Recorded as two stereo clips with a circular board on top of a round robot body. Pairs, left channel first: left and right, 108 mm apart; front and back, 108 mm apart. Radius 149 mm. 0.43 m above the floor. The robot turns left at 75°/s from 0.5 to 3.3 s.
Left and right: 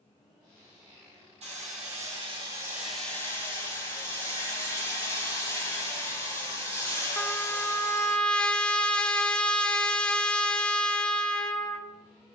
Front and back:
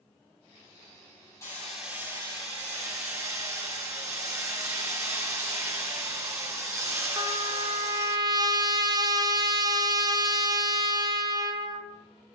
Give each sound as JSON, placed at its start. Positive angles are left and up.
{"t": 1.4, "sound": "hammering", "azimuth_deg": -65, "distance_m": 5.0}
{"t": 7.2, "sound": "a trumpet", "azimuth_deg": 165, "distance_m": 1.4}